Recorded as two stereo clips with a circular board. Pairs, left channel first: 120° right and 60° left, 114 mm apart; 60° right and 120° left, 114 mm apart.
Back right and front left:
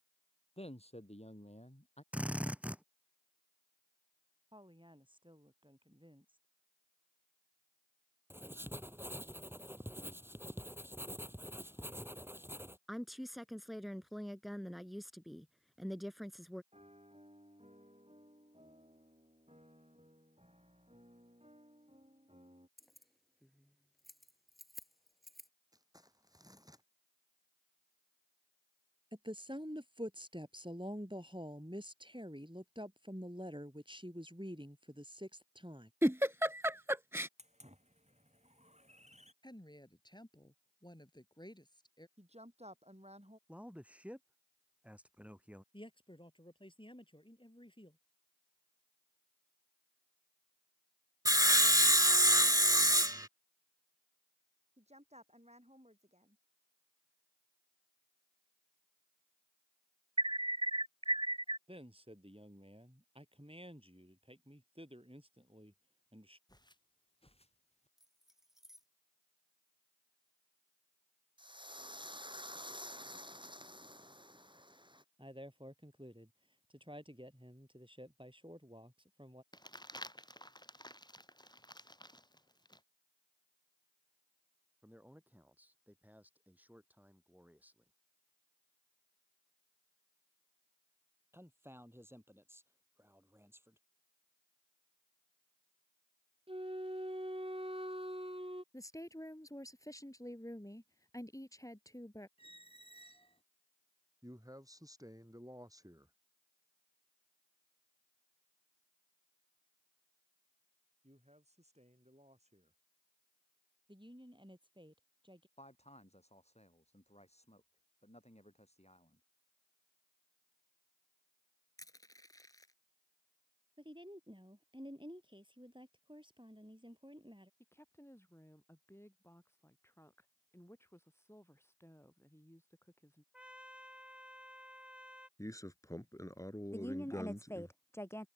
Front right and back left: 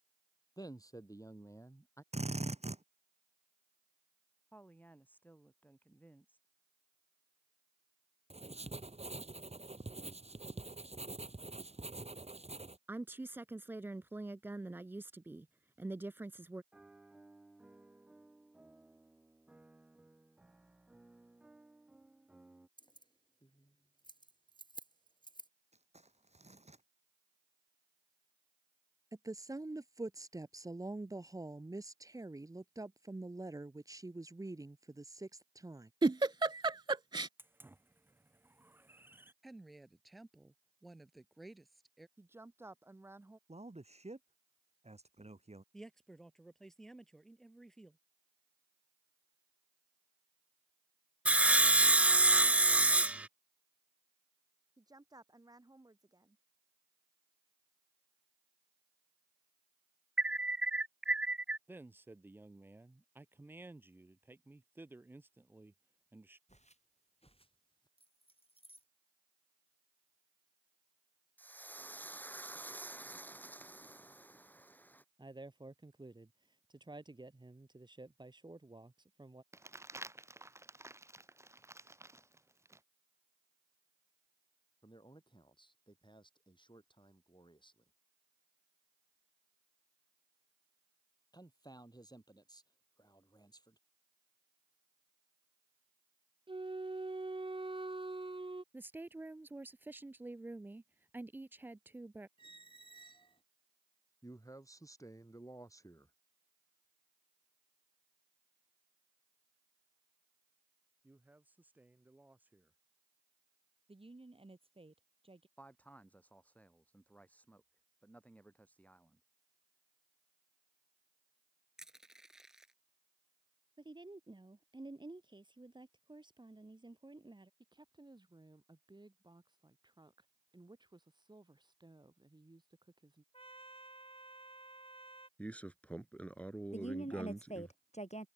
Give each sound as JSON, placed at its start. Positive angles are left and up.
{"t": 0.6, "sound": "a man speaking", "azimuth_deg": -110}
{"t": 2.1, "sound": "a drill", "azimuth_deg": 135}
{"t": 4.5, "sound": "a woman speaking", "azimuth_deg": 15}
{"t": 8.3, "sound": "writing", "azimuth_deg": 125}
{"t": 12.9, "sound": "a woman speaking", "azimuth_deg": 145}
{"t": 16.7, "sound": "a piano", "azimuth_deg": 40}
{"t": 22.8, "sound": "keys jangling", "azimuth_deg": -30}
{"t": 25.7, "sound": "crumpling", "azimuth_deg": 115}
{"t": 29.1, "sound": "a woman speaking", "azimuth_deg": 75}
{"t": 36.0, "sound": "a giggle", "azimuth_deg": 115}
{"t": 37.4, "sound": "a hiss", "azimuth_deg": 50}
{"t": 39.4, "sound": "a woman speaking", "azimuth_deg": -150}
{"t": 42.2, "sound": "a woman speaking", "azimuth_deg": 55}
{"t": 43.5, "sound": "a man speaking", "azimuth_deg": 135}
{"t": 45.7, "sound": "a man speaking", "azimuth_deg": -145}
{"t": 51.2, "sound": "sawing", "azimuth_deg": 55}
{"t": 54.8, "sound": "a woman speaking", "azimuth_deg": 65}
{"t": 60.2, "sound": "an alarm", "azimuth_deg": 45}
{"t": 61.7, "sound": "a man speaking", "azimuth_deg": 55}
{"t": 66.5, "sound": "footsteps", "azimuth_deg": -65}
{"t": 68.0, "sound": "keys jangling", "azimuth_deg": -30}
{"t": 71.4, "sound": "frying", "azimuth_deg": 15}
{"t": 75.2, "sound": "a man speaking", "azimuth_deg": 85}
{"t": 79.5, "sound": "crumpling", "azimuth_deg": -170}
{"t": 84.8, "sound": "a man speaking", "azimuth_deg": -15}
{"t": 91.3, "sound": "a man speaking", "azimuth_deg": -10}
{"t": 96.5, "sound": "a flute", "azimuth_deg": 85}
{"t": 98.7, "sound": "a woman speaking", "azimuth_deg": -170}
{"t": 102.4, "sound": "a squeak", "azimuth_deg": -95}
{"t": 104.2, "sound": "a man speaking", "azimuth_deg": 0}
{"t": 111.0, "sound": "a man speaking", "azimuth_deg": 45}
{"t": 113.9, "sound": "a woman speaking", "azimuth_deg": 95}
{"t": 115.6, "sound": "a man speaking", "azimuth_deg": -135}
{"t": 121.8, "sound": "crushing", "azimuth_deg": -155}
{"t": 123.8, "sound": "a woman speaking", "azimuth_deg": 85}
{"t": 127.6, "sound": "a woman speaking", "azimuth_deg": 170}
{"t": 133.3, "sound": "a trumpet", "azimuth_deg": -20}
{"t": 135.4, "sound": "a man speaking", "azimuth_deg": -125}
{"t": 136.7, "sound": "a woman speaking", "azimuth_deg": -55}